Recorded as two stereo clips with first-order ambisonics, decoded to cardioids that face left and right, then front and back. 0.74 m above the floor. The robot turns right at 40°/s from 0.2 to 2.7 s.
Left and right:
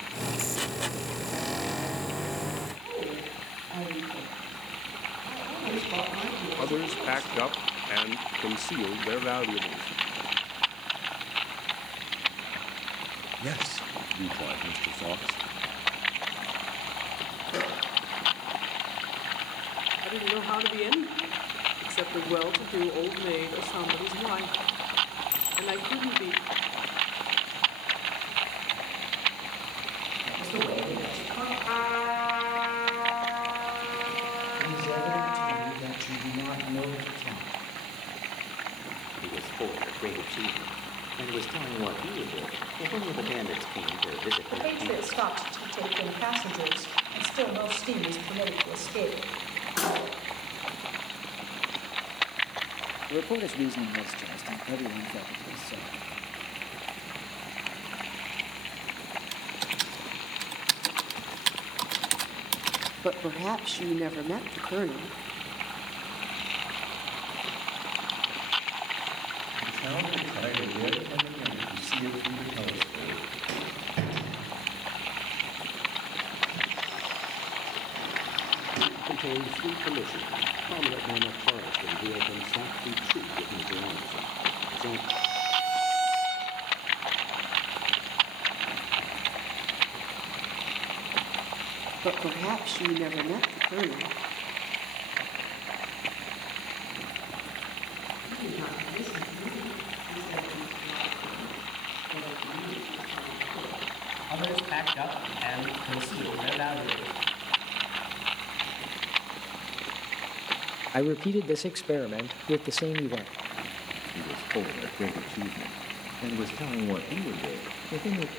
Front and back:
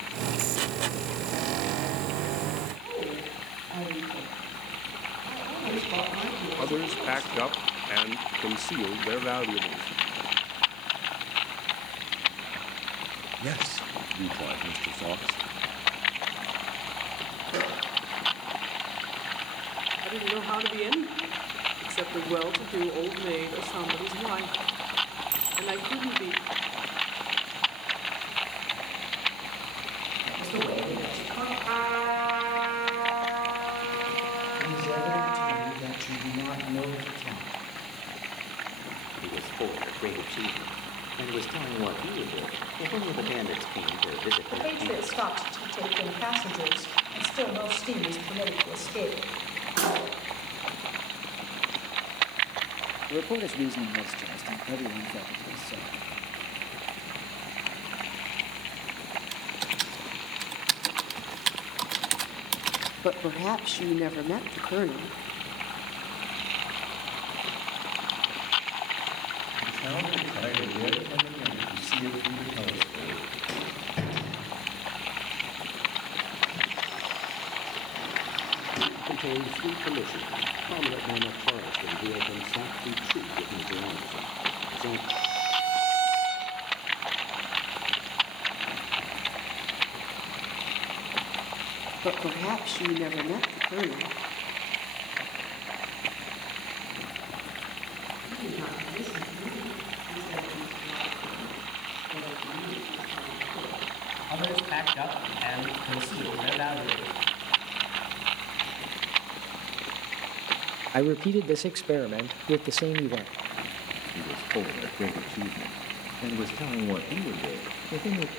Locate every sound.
2.8 s a woman speaking: 150° right, 5 m
6.6 s a man speaking: 60° left, 0.6 m
13.4 s a man speaking: 155° right, 0.8 m
17.5 s a gunshot: 150° left, 5 m
20.1 s a woman speaking: 120° left, 1.7 m
25.3 s a bicycle bell: 130° left, 5 m
30.2 s a man speaking: 145° right, 10 m
31.7 s a trumpet: 140° left, 6.5 m
34.6 s a man speaking: 50° left, 3.5 m
39.2 s a man speaking: 25° left, 2 m
44.5 s a woman speaking: 80° right, 4.5 m
49.8 s a door slam: 160° left, 6 m
53.1 s a man speaking: 60° left, 0.8 m
59.3 s typing on a keyboard: 130° right, 0.6 m
63.0 s a woman speaking: 10° right, 1.2 m
69.6 s a man speaking: 50° right, 5 m
73.5 s a rattle: 70° right, 8.5 m
79.0 s a man speaking: 30° left, 1.4 m
85.1 s a violin: 140° right, 5.5 m
92.0 s a woman speaking: 50° right, 1.6 m
98.3 s a woman speaking: 90° left, 7.5 m
104.3 s a man speaking: 45° left, 6 m
110.9 s a man speaking: 175° left, 0.5 m
114.2 s a man speaking: 40° left, 1.1 m